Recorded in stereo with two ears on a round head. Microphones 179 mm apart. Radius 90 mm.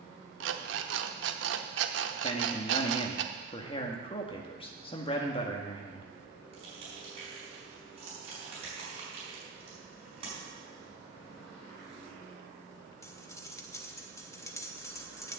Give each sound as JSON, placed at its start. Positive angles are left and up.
{"t": 0.4, "sound": "an alarm clock", "side_deg": -70, "distance_m": 0.9}
{"t": 2.2, "sound": "a man speaking", "side_deg": 30, "distance_m": 1.4}
{"t": 6.5, "sound": "crushing", "side_deg": -35, "distance_m": 5.0}
{"t": 13.0, "sound": "cutlery clinking", "side_deg": 15, "distance_m": 0.9}